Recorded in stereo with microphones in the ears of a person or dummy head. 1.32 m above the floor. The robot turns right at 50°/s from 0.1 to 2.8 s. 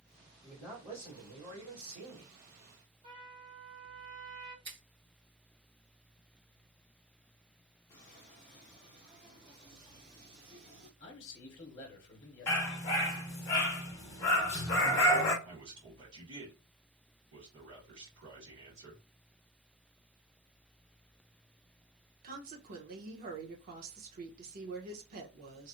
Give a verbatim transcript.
You would not listen to me or even see me. I received a letter from him yesterday. I was told that you did, was the rather surprising answer. Consequently, he hurried across the street to see where his pet was.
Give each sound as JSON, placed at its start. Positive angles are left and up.
{"t": 0.4, "sound": "a man speaking", "azimuth_deg": 170, "distance_m": 1.9}
{"t": 3.0, "sound": "a trumpet", "side_deg": -30, "distance_m": 0.9}
{"t": 4.7, "sound": "a finger snap", "side_deg": -55, "distance_m": 1.6}
{"t": 7.9, "sound": "footsteps", "side_deg": 10, "distance_m": 1.5}
{"t": 11.0, "sound": "a man speaking", "side_deg": 45, "distance_m": 0.9}
{"t": 12.5, "sound": "a dog barking", "side_deg": 10, "distance_m": 1.0}
{"t": 15.4, "sound": "a man speaking", "side_deg": -70, "distance_m": 1.6}
{"t": 22.2, "sound": "a woman speaking", "side_deg": -50, "distance_m": 0.8}